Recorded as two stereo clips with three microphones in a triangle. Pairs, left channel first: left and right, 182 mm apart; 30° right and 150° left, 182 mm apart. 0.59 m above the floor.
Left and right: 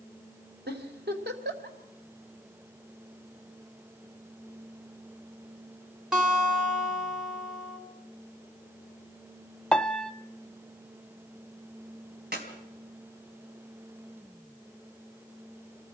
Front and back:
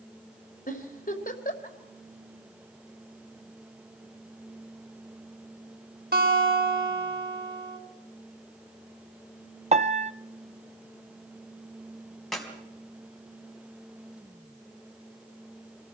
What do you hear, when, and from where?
0.7 s a giggle: 70° right, 2.5 m
6.1 s a guitar: 175° right, 4 m
9.7 s a piano: 170° left, 0.7 m
12.3 s a clap: 120° right, 4 m